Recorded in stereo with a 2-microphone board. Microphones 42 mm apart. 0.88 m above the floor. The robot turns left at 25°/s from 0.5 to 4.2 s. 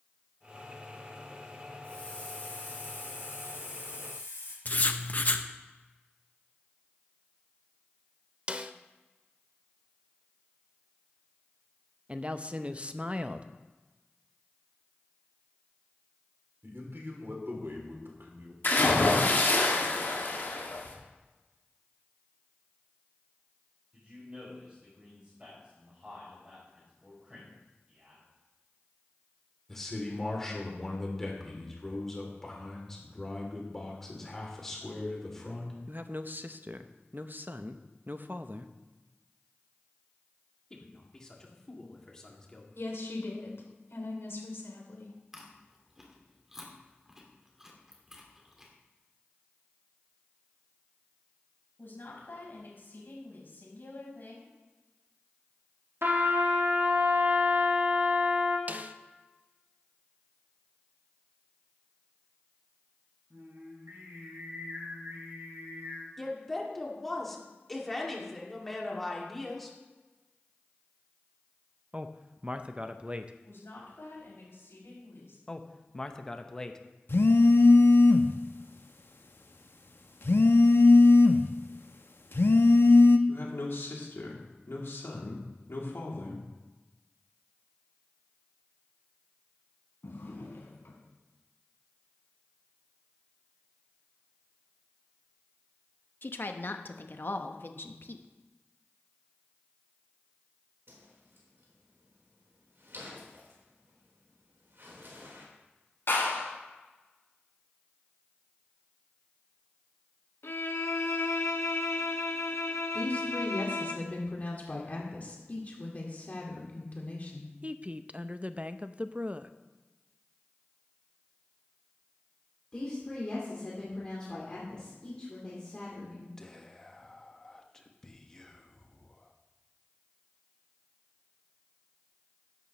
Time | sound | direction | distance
1.8 | a hiss | 150° left | 5.5 m
4.7 | writing | 40° left (ahead or behind) | 0.7 m
8.5 | a snare drum | 25° right (ahead or behind) | 0.6 m
12.1 | a woman speaking | 35° right (ahead or behind) | 0.6 m
16.6 | a man speaking | 60° right (ahead or behind) | 3 m
18.6 | a splash | 55° left (ahead or behind) | 2.0 m
23.9 | a man speaking | 25° right (ahead or behind) | 5.5 m
29.7 | a man speaking | 5° left (ahead or behind) | 3 m
35.9 | a man speaking | 55° right (ahead or behind) | 0.7 m
40.7 | a man speaking | 20° left (ahead or behind) | 2.5 m
42.8 | a woman speaking | 80° left | 3 m
45.3 | chewing | 10° right (ahead or behind) | 1.9 m
51.8 | a woman speaking | 55° left (ahead or behind) | 4.5 m
56.0 | a trumpet | 65° right (ahead or behind) | 1.7 m
58.7 | a snare drum | 45° right (ahead or behind) | 0.6 m
63.3 | singing | 90° right | 5 m
66.2 | a woman speaking | 5° left (ahead or behind) | 2 m
71.9 | a man speaking | 30° right (ahead or behind) | 0.5 m
73.4 | a woman speaking | 80° left | 5.5 m
75.5 | a man speaking | 15° left (ahead or behind) | 0.8 m
77.1 | a phone buzzing | 60° left (ahead or behind) | 0.7 m
83.3 | a man speaking | 70° left (ahead or behind) | 2.5 m
90.0 | a drawer | 80° left | 3 m
96.2 | a woman speaking | 55° left (ahead or behind) | 0.9 m
100.9 | a whoosh | 70° right (ahead or behind) | 4 m
106.1 | a clap | 65° left (ahead or behind) | 6 m
110.4 | a violin | 80° left | 1.1 m
112.9 | a woman speaking | 35° left (ahead or behind) | 2.0 m
117.6 | a woman speaking | 35° right (ahead or behind) | 0.5 m
122.7 | a woman speaking | 20° left (ahead or behind) | 3 m
126.4 | whispering | 15° left (ahead or behind) | 1.3 m